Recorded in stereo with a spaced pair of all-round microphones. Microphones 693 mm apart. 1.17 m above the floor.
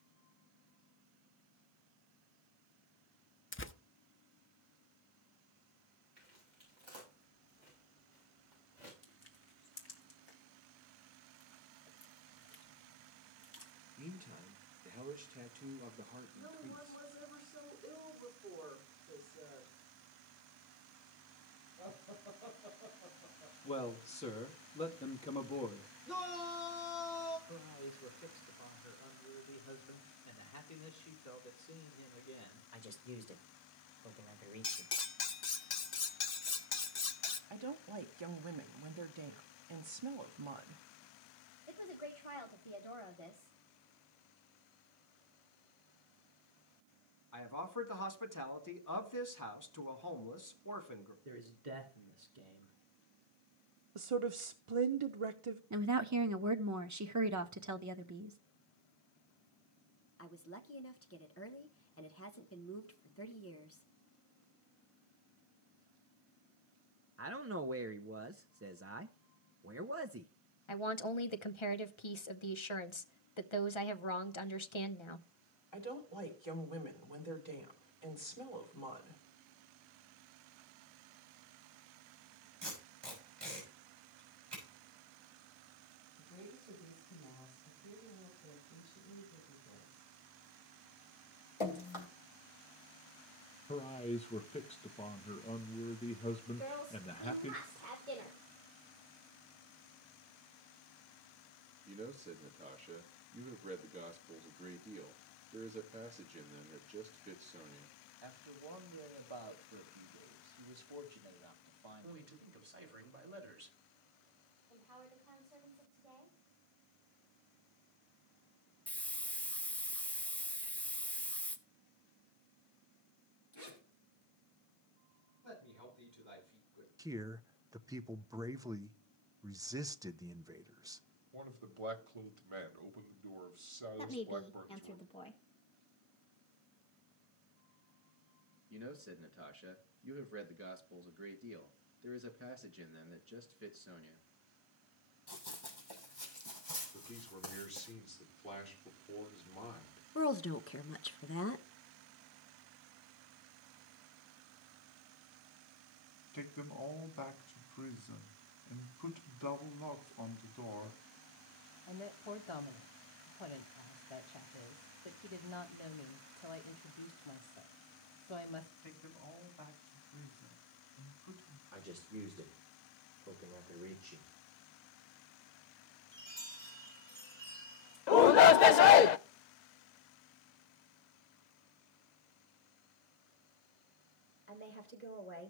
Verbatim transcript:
Meantime, the hellish tattoo of the heart increased. No one was ever so ill before, they said. Well, sir, let them come aboard. No! Her eyes were fixed upon her unworthy husband, and the happiness she felt at seeing him again. I just used it, hoping I could reach you. I don't like young women when they're damp and smell of mud. It was a great trial to Theodora, this. I have offered the hospitality of this house to a homeless orphan girl. There is death in this game. A sort of splendid rectiv... And without hearing a word more, she hurried off to tell the other bees. I was lucky enough to get it early, and it hasn't been moved for thirty years. I don't know where he was, says I. Where was he? I want only the comparative peace of the assurance that those I have wronged understand now. I don't like young women when they're damp and smell of mud. The greatest of these canals appear to have been anciently Her eyes were fixed upon her unworthy husband. Girls, and the happy... You must have dinner. You know, said Natasha, you have read the Gospels a great deal. There is a passage in them that just fits Sonia. After wandering about for a few days, he was fortunate enough to find... Only to think of ciphering by letters. Empower the clown servants of today? Let me help thee to thy feet, good. Here, the people bravely resisted the invaders. One of the black-clothed men opened the door of Silas Blackburn's answered room. The boy. You know, said Natasha, you have read the Gospels a great deal. There is a passage in them that just fits Sonia. But these were mere scenes that flashed before his mind. Girls don't care much for that. Take them all back to prison and put a double lock on the door. I met poor Dominic. What an ass that chap is, but he did not know me till I introduced myself. So I must take them all back to prison and put them... I just used it, hoping I could reach you. Uno, tres, I may have to go away.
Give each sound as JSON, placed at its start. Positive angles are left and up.
{"t": 3.5, "sound": "tearing paper", "side_deg": 20, "distance_m": 0.5}
{"t": 6.2, "sound": "footsteps", "side_deg": -35, "distance_m": 9.0}
{"t": 9.0, "sound": "crushing", "side_deg": 60, "distance_m": 1.9}
{"t": 14.0, "sound": "a man speaking", "side_deg": -10, "distance_m": 1.6}
{"t": 16.3, "sound": "a woman speaking", "side_deg": -25, "distance_m": 8.5}
{"t": 21.8, "sound": "laughter", "side_deg": -60, "distance_m": 8.0}
{"t": 23.6, "sound": "a man speaking", "side_deg": 10, "distance_m": 2.0}
{"t": 26.1, "sound": "a shout", "side_deg": 0, "distance_m": 3.5}
{"t": 27.5, "sound": "a man speaking", "side_deg": 20, "distance_m": 3.5}
{"t": 32.7, "sound": "a man speaking", "side_deg": 55, "distance_m": 1.6}
{"t": 34.6, "sound": "cutlery clinking", "side_deg": 70, "distance_m": 0.9}
{"t": 37.5, "sound": "a woman speaking", "side_deg": -40, "distance_m": 0.7}
{"t": 41.7, "sound": "a woman speaking", "side_deg": 45, "distance_m": 1.4}
{"t": 47.3, "sound": "a man speaking", "side_deg": 25, "distance_m": 1.9}
{"t": 51.2, "sound": "a man speaking", "side_deg": -75, "distance_m": 2.0}
{"t": 54.0, "sound": "a woman speaking", "side_deg": -50, "distance_m": 0.6}
{"t": 55.7, "sound": "a woman speaking", "side_deg": -25, "distance_m": 0.6}
{"t": 60.2, "sound": "a woman speaking", "side_deg": 20, "distance_m": 1.4}
{"t": 67.2, "sound": "a man speaking", "side_deg": -20, "distance_m": 0.5}
{"t": 70.7, "sound": "a woman speaking", "side_deg": 40, "distance_m": 0.9}
{"t": 75.7, "sound": "a woman speaking", "side_deg": 40, "distance_m": 3.5}
{"t": 82.6, "sound": "tape being pulled", "side_deg": -45, "distance_m": 6.5}
{"t": 86.2, "sound": "a woman speaking", "side_deg": -30, "distance_m": 7.0}
{"t": 91.6, "sound": "dripping", "side_deg": 40, "distance_m": 3.0}
{"t": 93.7, "sound": "a man speaking", "side_deg": 10, "distance_m": 0.9}
{"t": 96.5, "sound": "a woman speaking", "side_deg": -55, "distance_m": 2.0}
{"t": 101.9, "sound": "a man speaking", "side_deg": -10, "distance_m": 1.9}
{"t": 108.2, "sound": "a man speaking", "side_deg": -35, "distance_m": 2.0}
{"t": 112.0, "sound": "a man speaking", "side_deg": -60, "distance_m": 3.5}
{"t": 114.7, "sound": "a woman speaking", "side_deg": -50, "distance_m": 4.0}
{"t": 118.9, "sound": "a hiss", "side_deg": 0, "distance_m": 0.8}
{"t": 123.5, "sound": "a zipper", "side_deg": 25, "distance_m": 3.5}
{"t": 125.4, "sound": "a man speaking", "side_deg": -35, "distance_m": 9.0}
{"t": 127.0, "sound": "a man speaking", "side_deg": -5, "distance_m": 0.6}
{"t": 131.3, "sound": "a man speaking", "side_deg": -45, "distance_m": 1.8}
{"t": 134.0, "sound": "a woman speaking", "side_deg": 10, "distance_m": 1.6}
{"t": 138.7, "sound": "a man speaking", "side_deg": -20, "distance_m": 2.0}
{"t": 145.3, "sound": "running footsteps", "side_deg": 35, "distance_m": 2.0}
{"t": 146.9, "sound": "a man speaking", "side_deg": 10, "distance_m": 3.5}
{"t": 150.2, "sound": "a woman speaking", "side_deg": 20, "distance_m": 0.6}
{"t": 156.3, "sound": "a man speaking", "side_deg": 25, "distance_m": 1.9}
{"t": 161.9, "sound": "a woman speaking", "side_deg": 45, "distance_m": 0.8}
{"t": 168.8, "sound": "a man speaking", "side_deg": 50, "distance_m": 2.5}
{"t": 171.7, "sound": "a man speaking", "side_deg": -25, "distance_m": 3.0}
{"t": 176.1, "sound": "a chime", "side_deg": -35, "distance_m": 9.0}
{"t": 178.1, "sound": "a shout", "side_deg": 75, "distance_m": 0.6}
{"t": 184.5, "sound": "a woman speaking", "side_deg": 15, "distance_m": 4.0}